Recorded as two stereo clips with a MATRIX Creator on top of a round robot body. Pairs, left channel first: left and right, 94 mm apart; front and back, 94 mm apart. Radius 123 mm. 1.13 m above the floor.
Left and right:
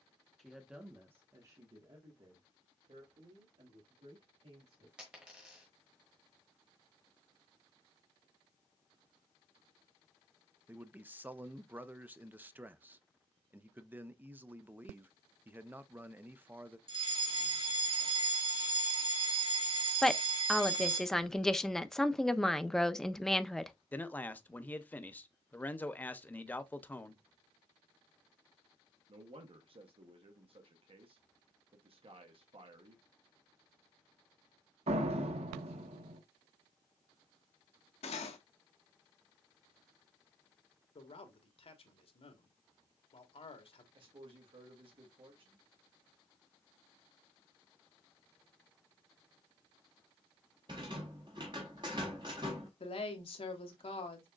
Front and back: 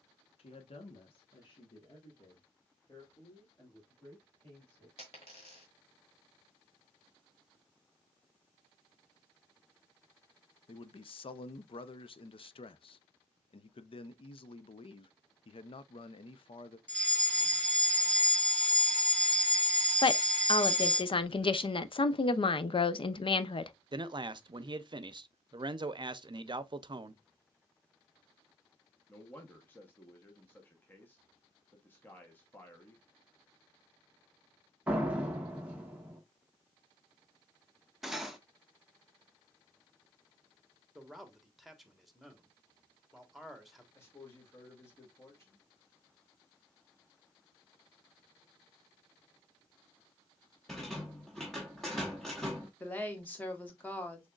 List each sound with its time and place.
0.4 s a woman speaking: 5° left, 1.1 m; by 4.9 s 70° right, 3 m
5.0 s a dropped coin: 10° right, 1.0 m
10.7 s a man speaking: 20° right, 0.6 m
16.9 s a fire alarm: 75° right, 2.5 m
20.0 s a woman speaking: 5° left, 0.7 m
23.9 s a man speaking: 160° left, 0.7 m
29.1 s a man speaking: 70° right, 1.0 m
34.9 s a door slam: 100° right, 0.7 m
38.0 s cutlery clinking: 90° left, 0.7 m
41.0 s a man speaking: 90° left, 1.4 m
44.0 s a man speaking: 65° right, 2.0 m
50.7 s a rattle: 85° right, 0.6 m
52.8 s a woman speaking: 75° left, 1.6 m